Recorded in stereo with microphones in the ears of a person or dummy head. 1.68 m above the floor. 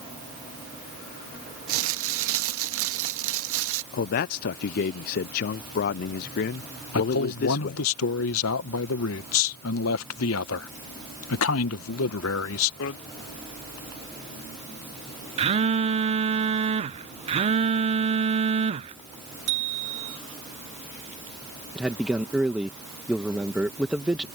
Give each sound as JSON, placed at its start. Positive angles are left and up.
{"t": 1.7, "sound": "crumpling", "side_deg": -75}
{"t": 3.9, "sound": "a man speaking", "side_deg": 50}
{"t": 6.9, "sound": "a man speaking", "side_deg": 85}
{"t": 12.8, "sound": "a bicycle bell", "side_deg": 75}
{"t": 15.4, "sound": "a phone buzzing", "side_deg": -35}
{"t": 19.5, "sound": "a bicycle bell", "side_deg": -85}
{"t": 21.8, "sound": "a man speaking", "side_deg": -5}